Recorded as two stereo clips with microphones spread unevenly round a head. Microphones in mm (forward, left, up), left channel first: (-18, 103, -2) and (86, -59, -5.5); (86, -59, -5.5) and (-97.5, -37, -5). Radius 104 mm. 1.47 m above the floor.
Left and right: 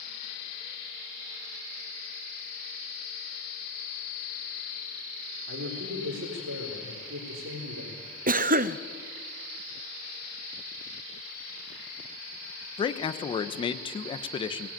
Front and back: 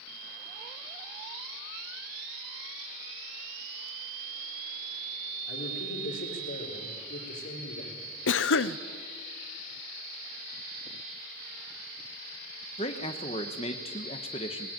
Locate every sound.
5.5 s a man speaking: 40° right, 4.5 m
8.3 s a cough: 15° right, 0.7 m
12.8 s a man speaking: 60° left, 1.2 m